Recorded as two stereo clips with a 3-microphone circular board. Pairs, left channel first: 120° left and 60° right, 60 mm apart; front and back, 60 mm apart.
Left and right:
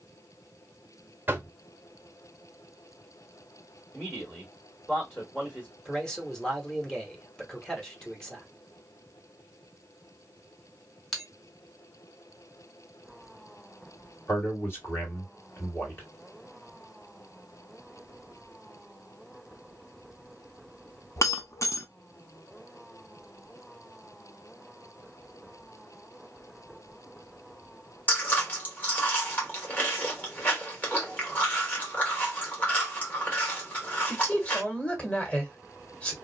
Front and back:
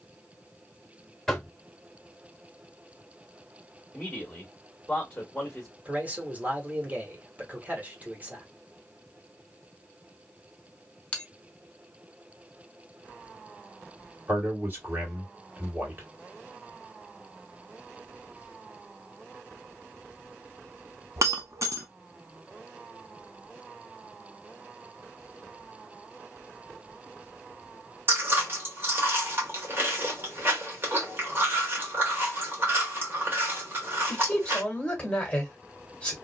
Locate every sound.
1.3 s knocking: 75° right, 0.7 m
3.9 s a man speaking: 65° left, 1.3 m
5.8 s a man speaking: 175° right, 0.9 m
11.1 s a bell: 40° left, 0.9 m
14.3 s a man speaking: 140° left, 1.9 m
21.2 s breaking glass: 150° left, 0.6 m
28.1 s chewing: 160° left, 1.4 m
34.1 s a man speaking: 60° left, 1.3 m